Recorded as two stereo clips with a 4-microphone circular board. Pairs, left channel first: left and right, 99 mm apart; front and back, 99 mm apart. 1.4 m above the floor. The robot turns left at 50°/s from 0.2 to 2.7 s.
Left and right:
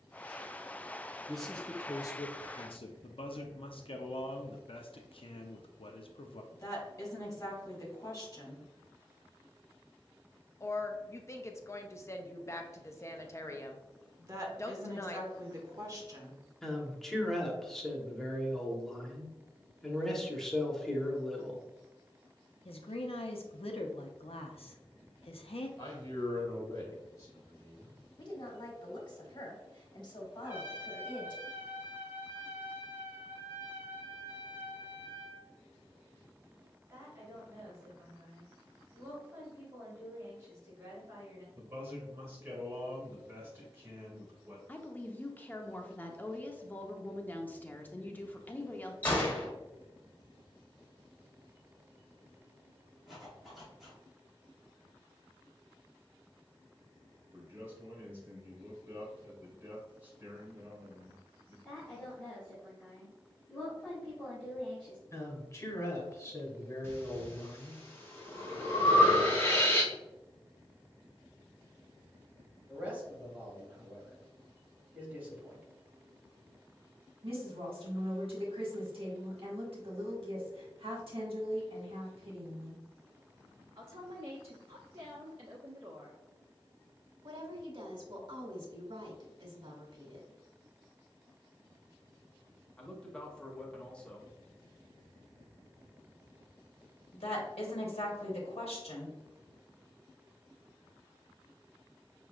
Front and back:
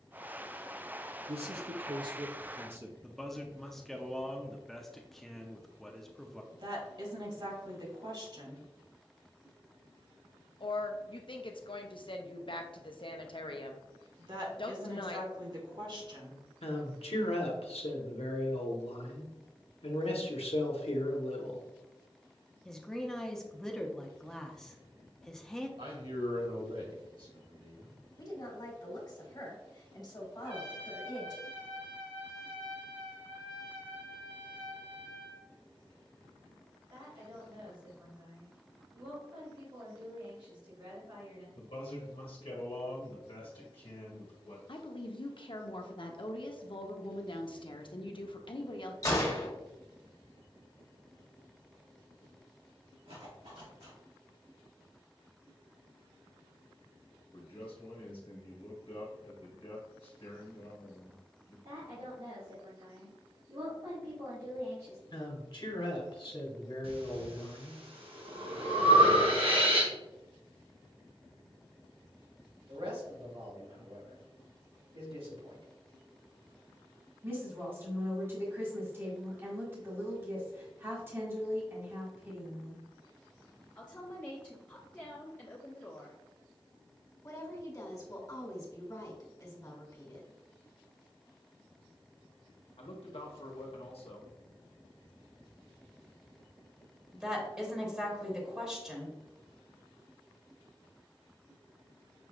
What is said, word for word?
This is the case with the principle. The buzzard must get along the best it can with what is provided. That isn't exactly the question. Or you think it's going to send you back to the sanitarium. That Don't isn't deny. exactly the question. Um, cheer up, said the very old line, and rest yourself here a little. His green eyes glittered like glass. His hand... I hear and obey. We did not like the looks of her, and so followed her into... That I don't know, said Montgomery. You won't find people unduly anxious to gratify your... The buzzard must get along the best it can with what... I believe you care more for that odious, vulgar woman downstairs than you do for anybody else. For just one instant, he looked up at the death staring down at him. That I don't know, said Montgomery. You won't find people unduly anxious. Um, cheer up, said the very old line. The rest of the volume, however, is disappointing. Missus Ralston went over to the Christmas table and looked at the little gifts half tenderly and half pityingly. I'll tell my maid to pop down and open the door. Whatever he does will always be right, Isabel repeated. I looked about for a weapon also. That isn't exactly the question.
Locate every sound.
1.3 s a man speaking: straight behind, 0.5 m; by 2.9 s 110° left, 0.5 m
3.0 s a man speaking: 85° left, 0.5 m
6.5 s a woman speaking: 145° left, 2 m
10.6 s a woman speaking: 30° left, 0.6 m
14.2 s a woman speaking: 145° right, 1.2 m
16.6 s a man speaking: 5° left, 1.0 m
22.6 s a woman speaking: 85° left, 0.8 m
25.8 s a man speaking: 145° left, 2 m
28.2 s a woman speaking: 45° left, 1.4 m
30.4 s a trumpet: 160° right, 1.6 m
36.9 s a woman speaking: 150° right, 2 m
41.5 s a man speaking: 30° right, 1.1 m
44.7 s a woman speaking: 20° left, 0.7 m
49.0 s a gunshot: 25° left, 1.5 m
53.1 s a zipper: straight behind, 2 m
57.3 s a man speaking: 30° right, 1.1 m
61.6 s a woman speaking: 170° left, 2 m
65.1 s a man speaking: 30° left, 1.4 m
66.8 s breathing: 155° left, 1.0 m
72.7 s a man speaking: 165° right, 2 m
77.2 s a woman speaking: 115° right, 1.6 m
83.8 s a woman speaking: 75° right, 1.2 m
87.2 s a woman speaking: 60° right, 1.7 m
92.8 s a man speaking: 10° left, 1.0 m
97.1 s a woman speaking: 100° left, 1.1 m